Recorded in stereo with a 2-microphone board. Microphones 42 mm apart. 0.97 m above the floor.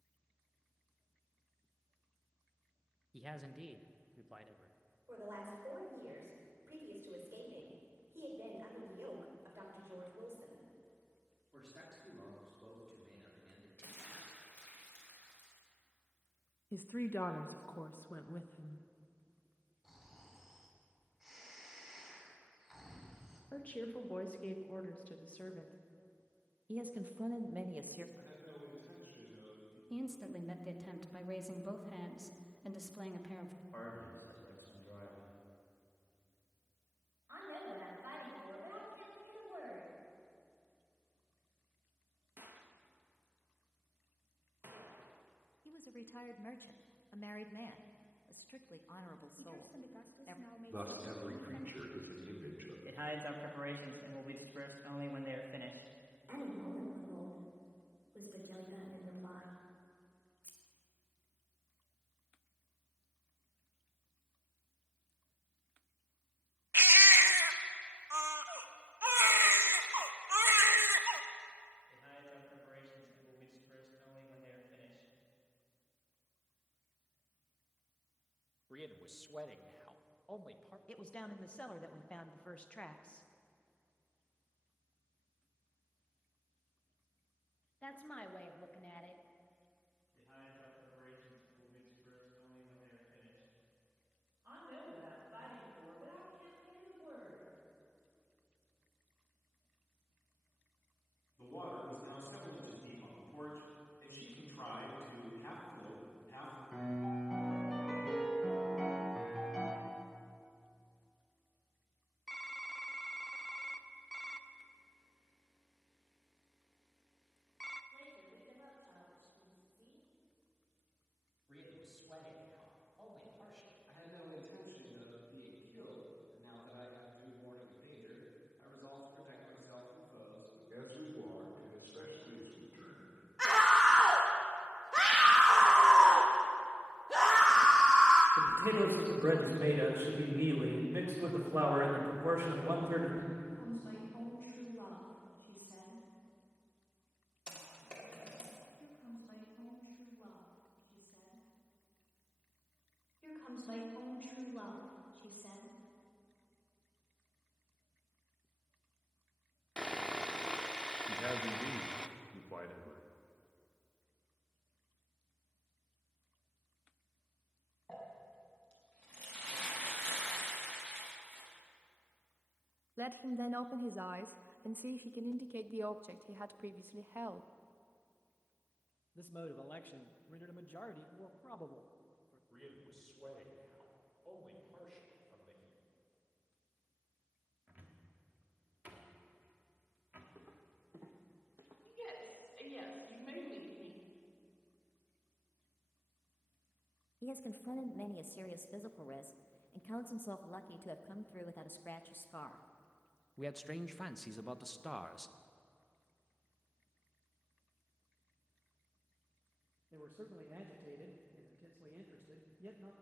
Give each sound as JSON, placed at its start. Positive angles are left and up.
{"t": 3.1, "sound": "a man speaking", "side_deg": -10, "distance_m": 0.7}
{"t": 5.1, "sound": "a woman speaking", "side_deg": -70, "distance_m": 3.5}
{"t": 11.5, "sound": "a man speaking", "side_deg": -10, "distance_m": 2.5}
{"t": 13.8, "sound": "crumpling", "side_deg": 40, "distance_m": 4.5}
{"t": 16.7, "sound": "a woman speaking", "side_deg": 50, "distance_m": 0.7}
{"t": 19.8, "sound": "snoring", "side_deg": -5, "distance_m": 3.0}
{"t": 23.5, "sound": "a woman speaking", "side_deg": 30, "distance_m": 1.1}
{"t": 26.7, "sound": "a woman speaking", "side_deg": -40, "distance_m": 0.8}
{"t": 28.2, "sound": "a man speaking", "side_deg": -45, "distance_m": 4.5}
{"t": 29.9, "sound": "a woman speaking", "side_deg": 10, "distance_m": 1.2}
{"t": 33.7, "sound": "a man speaking", "side_deg": 50, "distance_m": 3.0}
{"t": 37.3, "sound": "a woman speaking", "side_deg": -50, "distance_m": 5.5}
{"t": 42.4, "sound": "a gunshot", "side_deg": -50, "distance_m": 1.1}
{"t": 45.6, "sound": "a woman speaking", "side_deg": 55, "distance_m": 0.8}
{"t": 49.4, "sound": "a woman speaking", "side_deg": 45, "distance_m": 1.0}
{"t": 50.7, "sound": "a man speaking", "side_deg": -35, "distance_m": 2.5}
{"t": 52.9, "sound": "a man speaking", "side_deg": -55, "distance_m": 1.3}
{"t": 56.3, "sound": "a woman speaking", "side_deg": -40, "distance_m": 3.5}
{"t": 60.4, "sound": "scissors", "side_deg": 45, "distance_m": 1.3}
{"t": 66.7, "sound": "a baby crying", "side_deg": -65, "distance_m": 0.7}
{"t": 71.9, "sound": "a man speaking", "side_deg": 15, "distance_m": 4.0}
{"t": 78.7, "sound": "a man speaking", "side_deg": 5, "distance_m": 0.9}
{"t": 80.9, "sound": "a man speaking", "side_deg": 25, "distance_m": 0.8}
{"t": 87.8, "sound": "a woman speaking", "side_deg": 30, "distance_m": 0.9}
{"t": 90.1, "sound": "a man speaking", "side_deg": 25, "distance_m": 7.0}
{"t": 94.4, "sound": "a woman speaking", "side_deg": -45, "distance_m": 5.0}
{"t": 101.4, "sound": "a man speaking", "side_deg": 70, "distance_m": 6.0}
{"t": 106.7, "sound": "a piano", "side_deg": 0, "distance_m": 3.5}
{"t": 112.3, "sound": "typing on a keyboard", "side_deg": 10, "distance_m": 0.6}
{"t": 117.9, "sound": "a woman speaking", "side_deg": -65, "distance_m": 3.5}
{"t": 121.5, "sound": "a man speaking", "side_deg": -5, "distance_m": 5.0}
{"t": 123.9, "sound": "a man speaking", "side_deg": 65, "distance_m": 5.5}
{"t": 130.7, "sound": "a man speaking", "side_deg": -50, "distance_m": 3.5}
{"t": 133.4, "sound": "a scream", "side_deg": 5, "distance_m": 1.1}
{"t": 138.4, "sound": "a man speaking", "side_deg": -70, "distance_m": 2.5}
{"t": 143.4, "sound": "a woman speaking", "side_deg": 55, "distance_m": 3.0}
{"t": 147.5, "sound": "typing on a keyboard", "side_deg": 25, "distance_m": 3.0}
{"t": 148.8, "sound": "a woman speaking", "side_deg": 70, "distance_m": 2.0}
{"t": 153.2, "sound": "a woman speaking", "side_deg": 35, "distance_m": 4.5}
{"t": 159.8, "sound": "sawing", "side_deg": 20, "distance_m": 0.5}
{"t": 161.1, "sound": "a man speaking", "side_deg": 40, "distance_m": 0.9}
{"t": 167.9, "sound": "crumpling", "side_deg": 35, "distance_m": 5.0}
{"t": 173.0, "sound": "a woman speaking", "side_deg": -50, "distance_m": 0.5}
{"t": 179.2, "sound": "a man speaking", "side_deg": 45, "distance_m": 0.7}
{"t": 182.5, "sound": "a man speaking", "side_deg": 5, "distance_m": 3.0}
{"t": 187.7, "sound": "a cupboard door", "side_deg": -40, "distance_m": 1.5}
{"t": 190.3, "sound": "footsteps", "side_deg": -40, "distance_m": 2.5}
{"t": 191.8, "sound": "a woman speaking", "side_deg": 30, "distance_m": 3.0}
{"t": 197.2, "sound": "a woman speaking", "side_deg": 50, "distance_m": 0.6}
{"t": 203.4, "sound": "a man speaking", "side_deg": 0, "distance_m": 0.5}
{"t": 209.9, "sound": "a man speaking", "side_deg": -55, "distance_m": 1.0}